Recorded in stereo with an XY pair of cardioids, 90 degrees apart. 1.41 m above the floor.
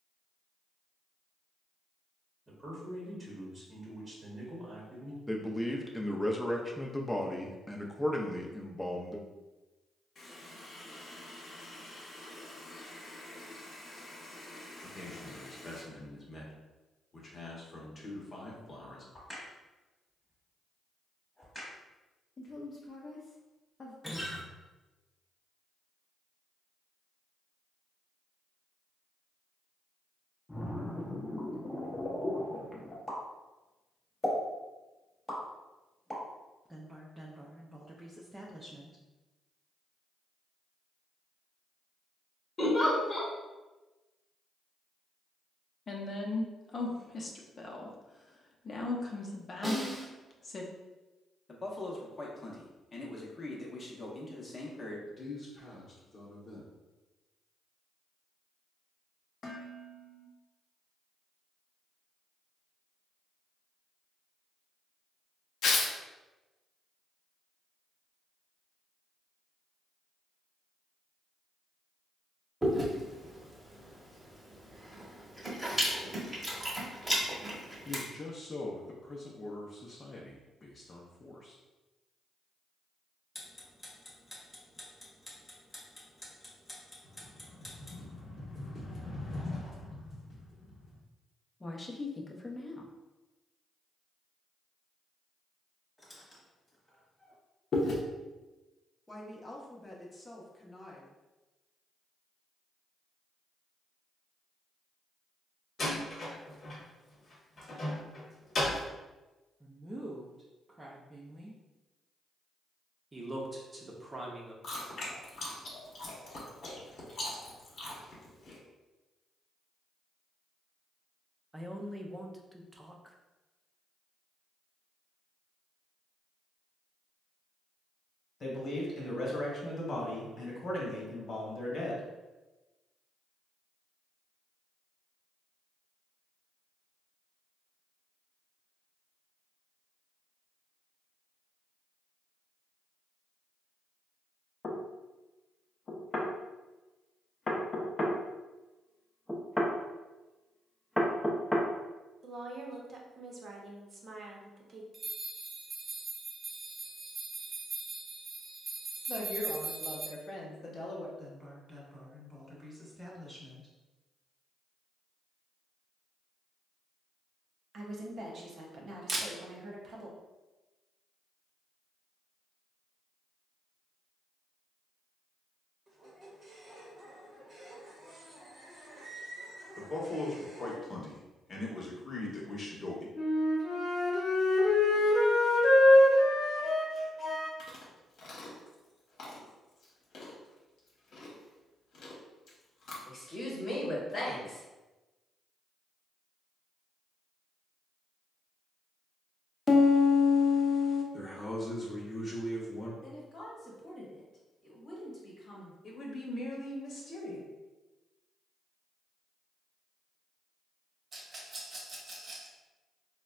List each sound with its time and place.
2.5 s a man speaking: 25° right, 1.1 m
5.3 s a man speaking: 5° left, 0.6 m
10.2 s a running tap: 50° left, 1.3 m
14.8 s a man speaking: 35° left, 1.0 m
19.1 s a crack: 15° left, 1.2 m
22.4 s a woman speaking: 30° left, 0.5 m
24.0 s a guitar: 10° left, 0.8 m
30.5 s a splash: 20° left, 0.7 m
33.1 s a pop: 15° left, 1.1 m
36.6 s a woman speaking: 15° right, 0.5 m
42.6 s a giggle: 35° left, 1.1 m
45.9 s a woman speaking: 40° left, 0.6 m
49.6 s a snare drum: 20° right, 1.3 m
51.5 s a man speaking: 30° left, 0.9 m
55.1 s a man speaking: 35° left, 1.0 m
59.4 s dishes clattering: 50° left, 1.3 m
65.6 s tearing paper: 65° left, 0.5 m
72.6 s chewing: 15° right, 1.3 m
77.8 s a man speaking: 30° left, 0.6 m
83.3 s ticking: 15° left, 1.1 m
87.0 s a rattle: 40° left, 1.0 m
91.6 s a woman speaking: 20° left, 0.6 m
96.0 s a squeak: 5° left, 1.2 m
97.7 s chewing: 60° left, 0.7 m
99.1 s a woman speaking: 15° left, 0.9 m
105.8 s a door slam: 40° left, 1.2 m
109.6 s a woman speaking: 15° right, 0.5 m
113.1 s a man speaking: 25° right, 0.8 m
114.6 s chewing: 60° left, 1.2 m
121.5 s a man speaking: 10° right, 0.5 m
128.4 s a man speaking: 45° left, 1.3 m
144.6 s knocking: 45° left, 0.6 m
148.0 s knocking: 5° left, 0.7 m
152.2 s a woman speaking: 50° right, 0.8 m
154.9 s a bell: 35° right, 0.7 m
159.1 s a woman speaking: 55° left, 0.8 m
161.2 s a woman speaking: 20° right, 1.4 m
167.7 s a woman speaking: 60° right, 0.9 m
169.1 s a camera shutter: 45° right, 0.8 m
175.9 s a squeak: 35° right, 0.9 m
179.8 s a man speaking: 35° left, 1.0 m
183.2 s a flute: 25° left, 1.0 m
187.6 s chewing: 70° left, 1.0 m
193.1 s a woman speaking: 45° left, 1.2 m
199.7 s a piano: 25° left, 0.8 m
201.1 s a man speaking: 30° left, 0.9 m
203.0 s a woman speaking: 45° left, 1.3 m
205.8 s a woman speaking: 50° left, 1.1 m
211.1 s a rattle: 45° right, 0.9 m